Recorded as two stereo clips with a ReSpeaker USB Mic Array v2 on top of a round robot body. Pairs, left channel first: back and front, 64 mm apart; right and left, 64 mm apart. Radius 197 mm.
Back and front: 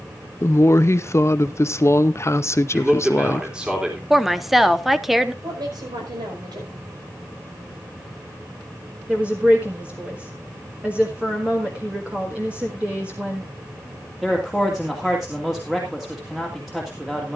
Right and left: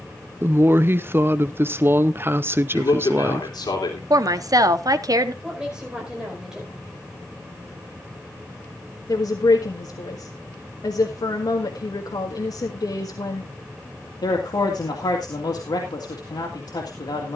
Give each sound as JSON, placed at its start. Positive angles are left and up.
{"t": 0.4, "sound": "a woman speaking", "azimuth_deg": 140, "distance_m": 0.8}
{"t": 2.7, "sound": "a man speaking", "azimuth_deg": -80, "distance_m": 3.5}
{"t": 4.1, "sound": "a woman speaking", "azimuth_deg": 85, "distance_m": 1.2}
{"t": 5.4, "sound": "a woman speaking", "azimuth_deg": 10, "distance_m": 5.0}
{"t": 9.1, "sound": "a woman speaking", "azimuth_deg": -75, "distance_m": 1.6}
{"t": 14.2, "sound": "a man speaking", "azimuth_deg": -90, "distance_m": 2.0}